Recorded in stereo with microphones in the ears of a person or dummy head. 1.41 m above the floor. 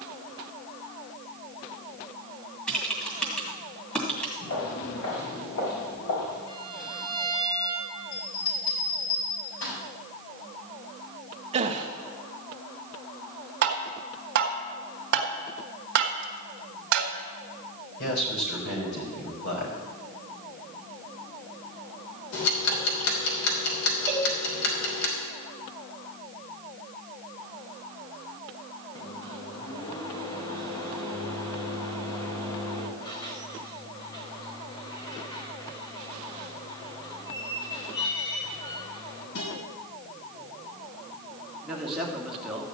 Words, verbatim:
Yes, Mister Pennington, he replied. Now, the Zeppelin was built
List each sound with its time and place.
2.7 s typing on a keyboard: centre (ahead or behind), 1.9 m
4.4 s footsteps: 80° left, 7 m; by 6.4 s 75° left (ahead or behind), 5 m
6.5 s a violin: 80° left, 4.5 m
8.1 s a bell: 75° left (ahead or behind), 4.5 m
11.5 s a gasp: 40° right (ahead or behind), 1.1 m
13.6 s tapping: 65° right (ahead or behind), 1.4 m
18.0 s a man speaking: 60° left (ahead or behind), 4.5 m
22.3 s ticking: 80° left, 3 m
24.1 s a cowbell: 20° right (ahead or behind), 1.5 m
28.9 s a microwave: 15° left (ahead or behind), 1.8 m
33.0 s a squeak: 20° left (ahead or behind), 2 m
39.4 s a guitar: 85° left, 6.5 m
41.6 s a man speaking: 5° right (ahead or behind), 2 m